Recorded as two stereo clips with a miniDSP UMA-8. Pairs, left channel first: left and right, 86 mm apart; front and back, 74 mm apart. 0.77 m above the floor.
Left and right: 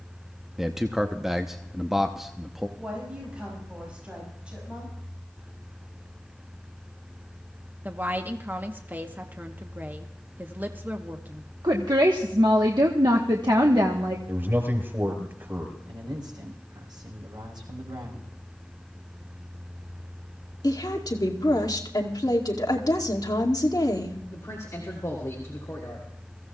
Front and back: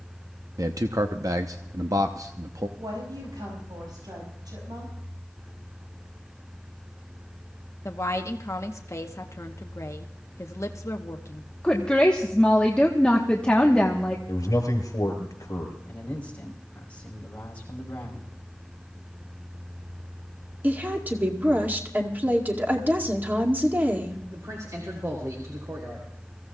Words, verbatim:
They had two carpet bags and a box and a pole. What did you come for, Striped Chipmunk? The white in Carling's face had turned to gray. His lips were working. Good gracious, Molly, don't knock the town down like... There was nothing for it but courage. In an instant, I seemed to rise from the ground. It had to be brushed and plated a dozen times a day. The prince entered boldly into the courtyard.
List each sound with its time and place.
0.6 s a man speaking: 175° right, 0.8 m
2.8 s a woman speaking: 165° right, 5 m
7.8 s a woman speaking: 30° right, 1.0 m
11.6 s a woman speaking: 70° right, 1.2 m
14.3 s a man speaking: 30° right, 4.5 m
15.8 s a man speaking: 70° right, 5 m
20.6 s a woman speaking: 120° left, 2 m
24.3 s a man speaking: 145° left, 3 m